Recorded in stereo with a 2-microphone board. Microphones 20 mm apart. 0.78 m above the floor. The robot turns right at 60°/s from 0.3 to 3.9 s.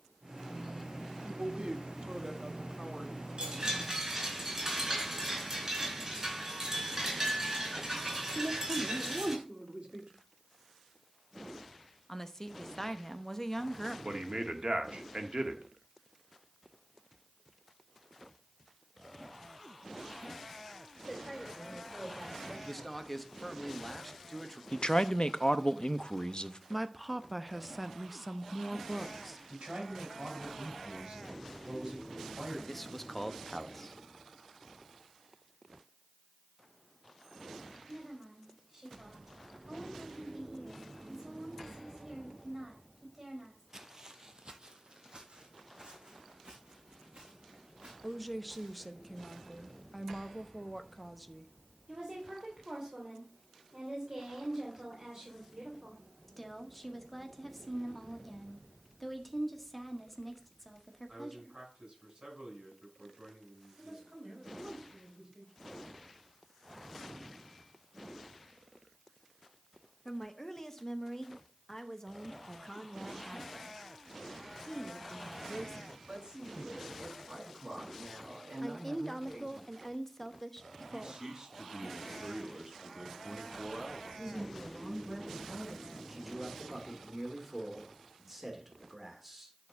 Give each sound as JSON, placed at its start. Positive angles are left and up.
{"t": 1.2, "sound": "a woman speaking", "azimuth_deg": -115, "distance_m": 1.7}
{"t": 3.4, "sound": "a chime", "azimuth_deg": -55, "distance_m": 5.0}
{"t": 8.3, "sound": "a man speaking", "side_deg": -65, "distance_m": 2.5}
{"t": 12.1, "sound": "a woman speaking", "side_deg": 25, "distance_m": 0.6}
{"t": 14.1, "sound": "a man speaking", "side_deg": -55, "distance_m": 1.5}
{"t": 21.0, "sound": "a woman speaking", "side_deg": 5, "distance_m": 2.0}
{"t": 22.7, "sound": "a man speaking", "side_deg": 20, "distance_m": 1.2}
{"t": 24.7, "sound": "a man speaking", "side_deg": 55, "distance_m": 0.6}
{"t": 26.7, "sound": "a woman speaking", "side_deg": -5, "distance_m": 0.6}
{"t": 29.5, "sound": "a man speaking", "side_deg": -65, "distance_m": 4.5}
{"t": 32.7, "sound": "a man speaking", "side_deg": 15, "distance_m": 0.8}
{"t": 37.9, "sound": "a woman speaking", "side_deg": -20, "distance_m": 3.5}
{"t": 43.7, "sound": "footsteps", "side_deg": -30, "distance_m": 0.9}
{"t": 48.0, "sound": "a woman speaking", "side_deg": 5, "distance_m": 0.8}
{"t": 51.9, "sound": "a woman speaking", "side_deg": -40, "distance_m": 3.5}
{"t": 56.3, "sound": "a woman speaking", "side_deg": 10, "distance_m": 1.8}
{"t": 61.1, "sound": "a man speaking", "side_deg": -55, "distance_m": 6.5}
{"t": 63.8, "sound": "a man speaking", "side_deg": -30, "distance_m": 5.0}
{"t": 70.0, "sound": "a woman speaking", "side_deg": 30, "distance_m": 1.1}
{"t": 76.1, "sound": "a woman speaking", "side_deg": -45, "distance_m": 7.0}
{"t": 78.6, "sound": "a woman speaking", "side_deg": 20, "distance_m": 0.7}
{"t": 80.9, "sound": "a man speaking", "side_deg": -35, "distance_m": 1.2}
{"t": 84.1, "sound": "a woman speaking", "side_deg": -30, "distance_m": 7.0}
{"t": 86.1, "sound": "a man speaking", "side_deg": -10, "distance_m": 2.0}